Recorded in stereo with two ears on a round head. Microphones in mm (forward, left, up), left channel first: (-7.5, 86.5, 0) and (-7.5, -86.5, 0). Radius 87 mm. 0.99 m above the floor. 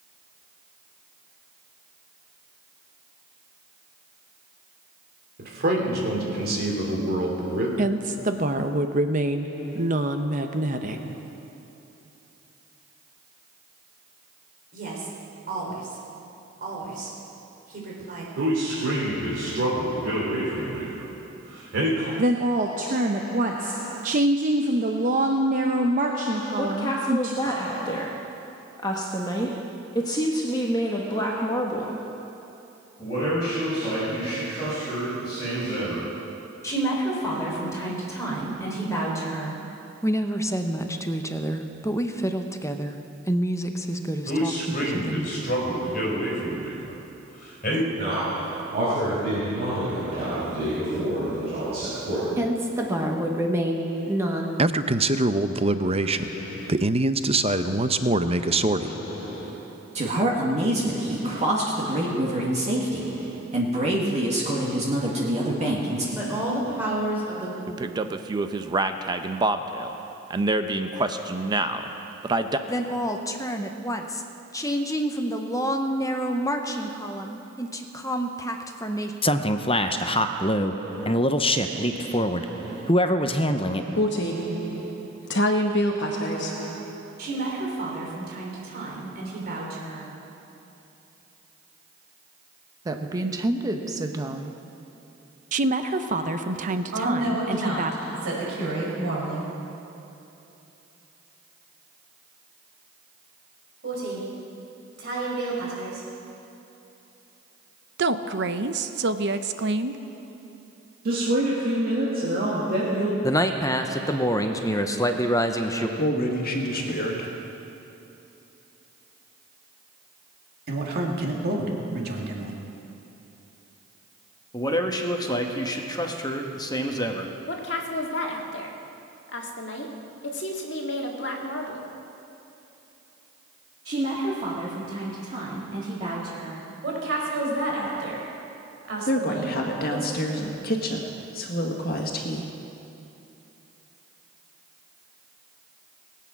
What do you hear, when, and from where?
5.4 s a man speaking: 50° right (ahead or behind), 3 m
7.8 s a woman speaking: 40° right (ahead or behind), 0.8 m
14.7 s a woman speaking: 45° right (ahead or behind), 4 m
18.4 s a man speaking: 65° right (ahead or behind), 3.5 m
22.2 s a woman speaking: 40° right (ahead or behind), 0.7 m
26.6 s a woman speaking: 20° left (ahead or behind), 1.0 m
33.0 s a man speaking: 20° left (ahead or behind), 6 m
36.6 s a woman speaking: 15° left (ahead or behind), 3.5 m
40.0 s a woman speaking: 15° left (ahead or behind), 0.8 m
44.3 s a man speaking: 40° left (ahead or behind), 4 m
48.0 s a man speaking: 35° right (ahead or behind), 6 m
52.4 s a woman speaking: 15° right (ahead or behind), 1.2 m
54.6 s a man speaking: 30° right (ahead or behind), 0.6 m
60.0 s a man speaking: 35° right (ahead or behind), 1.8 m
66.2 s a woman speaking: 10° right (ahead or behind), 3.5 m
67.7 s a man speaking: 20° right (ahead or behind), 0.6 m
72.7 s a woman speaking: 15° left (ahead or behind), 0.8 m
79.2 s a man speaking: 30° left (ahead or behind), 0.6 m
84.0 s a woman speaking: 65° left (ahead or behind), 1.0 m
87.2 s a woman speaking: 50° right (ahead or behind), 3 m
92.8 s a woman speaking: 20° right (ahead or behind), 0.9 m
95.5 s a woman speaking: 40° right (ahead or behind), 0.7 m
96.9 s a woman speaking: 80° right, 5 m
103.8 s a woman speaking: 60° right (ahead or behind), 5 m
108.0 s a woman speaking: 60° right (ahead or behind), 0.6 m
111.0 s a woman speaking: 50° right (ahead or behind), 2 m
113.2 s a man speaking: 20° left (ahead or behind), 0.7 m
116.0 s a man speaking: 50° left (ahead or behind), 1.6 m
120.7 s a man speaking: 55° right (ahead or behind), 2 m
124.5 s a man speaking: 20° left (ahead or behind), 1.1 m
127.5 s a woman speaking: 60° left (ahead or behind), 1.8 m
133.8 s a woman speaking: 30° right (ahead or behind), 2 m
136.8 s a woman speaking: 60° right (ahead or behind), 4 m
139.1 s a woman speaking: 55° left (ahead or behind), 1.6 m